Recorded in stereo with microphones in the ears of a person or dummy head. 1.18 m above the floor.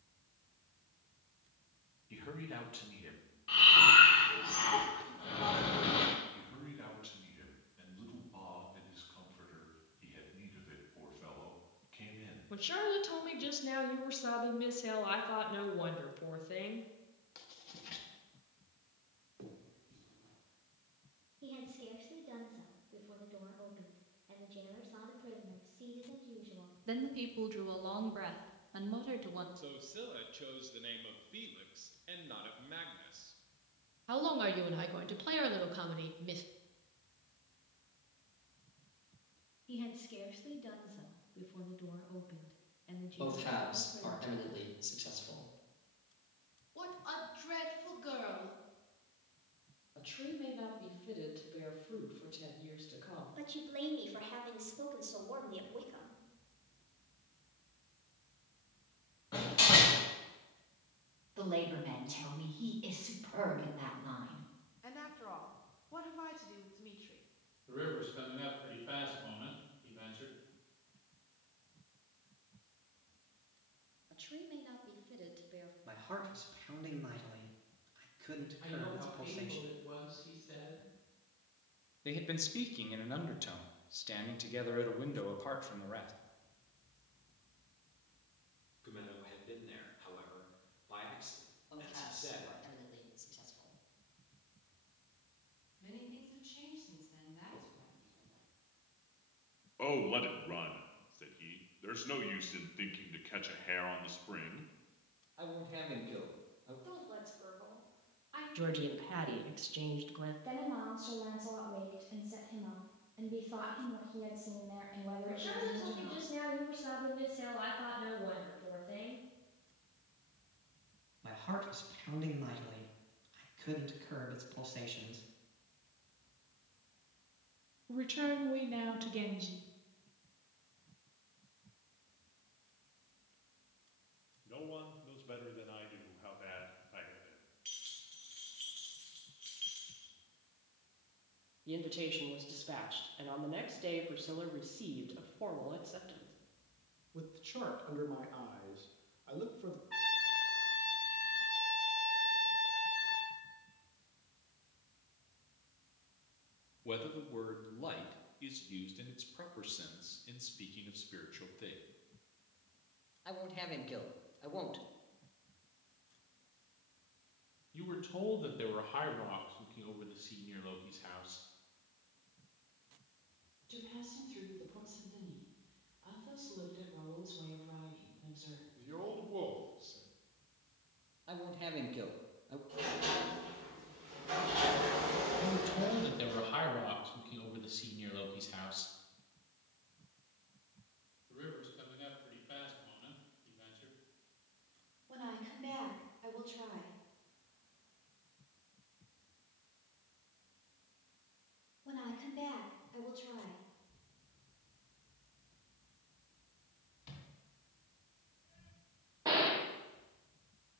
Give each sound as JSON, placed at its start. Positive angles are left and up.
{"t": 2.1, "sound": "a man speaking", "side_deg": 40, "distance_m": 1.1}
{"t": 3.5, "sound": "breathing", "side_deg": 30, "distance_m": 0.7}
{"t": 6.3, "sound": "a man speaking", "side_deg": 10, "distance_m": 3.0}
{"t": 12.5, "sound": "a woman speaking", "side_deg": 55, "distance_m": 0.7}
{"t": 17.4, "sound": "writing", "side_deg": 50, "distance_m": 0.9}
{"t": 19.4, "sound": "a finger snap", "side_deg": -85, "distance_m": 1.6}
{"t": 21.4, "sound": "a woman speaking", "side_deg": -50, "distance_m": 1.1}
{"t": 26.9, "sound": "a woman speaking", "side_deg": -70, "distance_m": 0.7}
{"t": 29.6, "sound": "a man speaking", "side_deg": -40, "distance_m": 0.7}
{"t": 34.1, "sound": "a woman speaking", "side_deg": -60, "distance_m": 0.6}
{"t": 39.7, "sound": "a woman speaking", "side_deg": 40, "distance_m": 1.1}
{"t": 43.2, "sound": "a man speaking", "side_deg": 65, "distance_m": 2.0}
{"t": 46.8, "sound": "a woman speaking", "side_deg": 80, "distance_m": 1.6}
{"t": 50.0, "sound": "a woman speaking", "side_deg": 40, "distance_m": 1.9}
{"t": 53.4, "sound": "a woman speaking", "side_deg": -35, "distance_m": 1.1}
{"t": 59.3, "sound": "a door slam", "side_deg": 30, "distance_m": 1.1}
{"t": 61.4, "sound": "a woman speaking", "side_deg": -40, "distance_m": 2.0}
{"t": 64.8, "sound": "a woman speaking", "side_deg": 20, "distance_m": 0.8}
{"t": 67.7, "sound": "a man speaking", "side_deg": -15, "distance_m": 3.5}
{"t": 74.1, "sound": "a woman speaking", "side_deg": -55, "distance_m": 1.0}
{"t": 75.8, "sound": "a man speaking", "side_deg": -25, "distance_m": 0.8}
{"t": 78.6, "sound": "a woman speaking", "side_deg": 15, "distance_m": 3.0}
{"t": 82.0, "sound": "a man speaking", "side_deg": 15, "distance_m": 0.8}
{"t": 88.8, "sound": "a man speaking", "side_deg": 45, "distance_m": 1.7}
{"t": 91.7, "sound": "a man speaking", "side_deg": 70, "distance_m": 2.5}
{"t": 95.8, "sound": "a woman speaking", "side_deg": 75, "distance_m": 3.0}
{"t": 97.5, "sound": "a finger snap", "side_deg": -20, "distance_m": 2.0}
{"t": 99.8, "sound": "a man speaking", "side_deg": 10, "distance_m": 0.8}
{"t": 105.4, "sound": "a man speaking", "side_deg": -15, "distance_m": 2.5}
{"t": 106.8, "sound": "a woman speaking", "side_deg": -25, "distance_m": 3.0}
{"t": 108.5, "sound": "a woman speaking", "side_deg": -75, "distance_m": 0.8}
{"t": 110.4, "sound": "a woman speaking", "side_deg": -15, "distance_m": 1.0}
{"t": 115.3, "sound": "a woman speaking", "side_deg": 35, "distance_m": 3.5}
{"t": 121.2, "sound": "a man speaking", "side_deg": -65, "distance_m": 1.4}
{"t": 127.9, "sound": "a woman speaking", "side_deg": -35, "distance_m": 0.6}
{"t": 134.4, "sound": "a man speaking", "side_deg": 45, "distance_m": 1.0}
{"t": 137.7, "sound": "keys jangling", "side_deg": -35, "distance_m": 0.8}
{"t": 141.7, "sound": "a woman speaking", "side_deg": -30, "distance_m": 0.8}
{"t": 147.1, "sound": "a man speaking", "side_deg": -60, "distance_m": 1.0}
{"t": 149.9, "sound": "a trumpet", "side_deg": 5, "distance_m": 2.5}
{"t": 156.8, "sound": "a man speaking", "side_deg": 35, "distance_m": 0.7}
{"t": 163.2, "sound": "a man speaking", "side_deg": 5, "distance_m": 0.9}
{"t": 167.7, "sound": "a man speaking", "side_deg": 45, "distance_m": 0.9}
{"t": 173.7, "sound": "a woman speaking", "side_deg": -40, "distance_m": 2.5}
{"t": 178.8, "sound": "a man speaking", "side_deg": -30, "distance_m": 1.2}
{"t": 181.3, "sound": "a man speaking", "side_deg": -25, "distance_m": 0.7}
{"t": 182.7, "sound": "a sliding door", "side_deg": -35, "distance_m": 2.5}
{"t": 185.4, "sound": "a man speaking", "side_deg": 30, "distance_m": 1.4}
{"t": 191.3, "sound": "a man speaking", "side_deg": 65, "distance_m": 2.5}
{"t": 195.1, "sound": "a woman speaking", "side_deg": -35, "distance_m": 1.5}
{"t": 201.8, "sound": "a woman speaking", "side_deg": 85, "distance_m": 2.0}
{"t": 203.9, "sound": "a thud", "side_deg": 45, "distance_m": 2.0}
{"t": 209.2, "sound": "a gunshot", "side_deg": -15, "distance_m": 1.0}